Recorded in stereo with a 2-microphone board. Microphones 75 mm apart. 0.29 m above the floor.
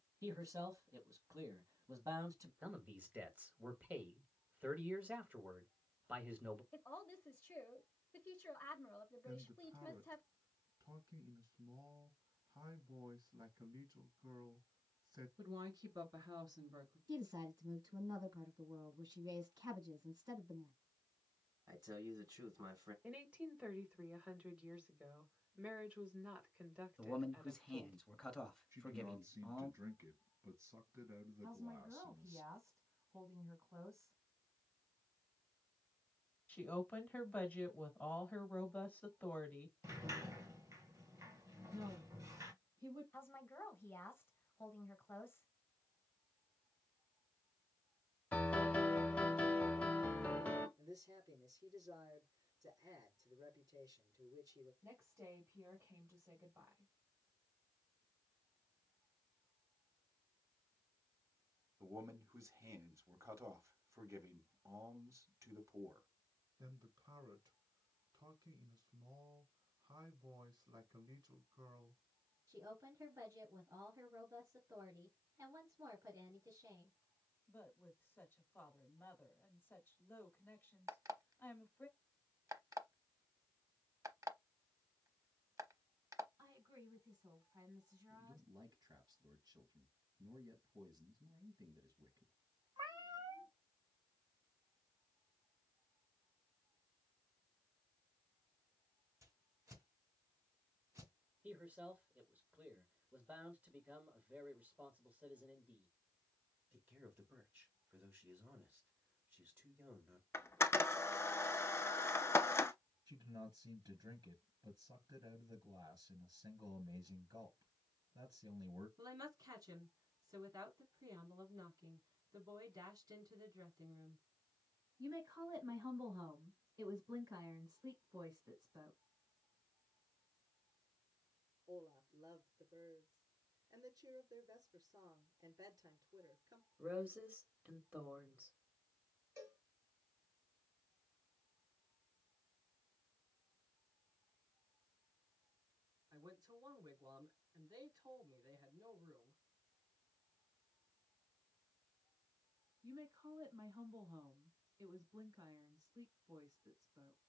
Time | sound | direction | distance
0.2 | a man speaking | 50° right (ahead or behind) | 1.8 m
2.6 | a man speaking | 20° right (ahead or behind) | 1.1 m
6.7 | a woman speaking | 20° left (ahead or behind) | 0.9 m
9.2 | a man speaking | 65° right (ahead or behind) | 4.5 m
15.4 | a woman speaking | 60° right (ahead or behind) | 4 m
17.1 | a woman speaking | 60° right (ahead or behind) | 3.5 m
21.7 | a man speaking | 60° right (ahead or behind) | 2.5 m
23.0 | a woman speaking | 15° right (ahead or behind) | 1.2 m
27.0 | a man speaking | 10° left (ahead or behind) | 1.2 m
28.7 | a man speaking | 40° right (ahead or behind) | 2.5 m
31.4 | a woman speaking | 45° right (ahead or behind) | 1.7 m
36.5 | a woman speaking | 20° left (ahead or behind) | 1.5 m
39.8 | a sliding door | 45° right (ahead or behind) | 1.1 m
41.7 | a woman speaking | 60° right (ahead or behind) | 3 m
43.1 | a woman speaking | 30° left (ahead or behind) | 1.5 m
48.3 | a piano | 20° left (ahead or behind) | 1.0 m
50.8 | a man speaking | 55° right (ahead or behind) | 4 m
54.8 | a woman speaking | 40° right (ahead or behind) | 2 m
61.8 | a man speaking | 45° right (ahead or behind) | 1.2 m
66.6 | a man speaking | 70° right (ahead or behind) | 3 m
72.5 | a woman speaking | 55° right (ahead or behind) | 2.5 m
77.5 | a woman speaking | 25° left (ahead or behind) | 1.5 m
80.9 | an alarm clock | 45° right (ahead or behind) | 0.7 m
86.4 | a woman speaking | 60° right (ahead or behind) | 3 m
88.1 | a man speaking | 60° right (ahead or behind) | 4.5 m
92.8 | a cat meowing | 85° right | 3 m
99.2 | a whoosh | 50° right (ahead or behind) | 1.6 m
101.4 | a man speaking | 20° right (ahead or behind) | 1.1 m
106.7 | a man speaking | 30° right (ahead or behind) | 1.4 m
110.3 | a camera shutter | 35° left (ahead or behind) | 0.5 m
113.1 | a man speaking | 75° right (ahead or behind) | 4.5 m
119.0 | a woman speaking | 60° right (ahead or behind) | 3 m
125.0 | a woman speaking | 60° right (ahead or behind) | 3 m
131.7 | a woman speaking | 60° right (ahead or behind) | 4 m
136.8 | a woman speaking | 25° right (ahead or behind) | 1.6 m
139.4 | a cowbell | 45° right (ahead or behind) | 1.9 m
146.1 | a man speaking | 65° right (ahead or behind) | 2 m
152.8 | a woman speaking | 60° right (ahead or behind) | 3 m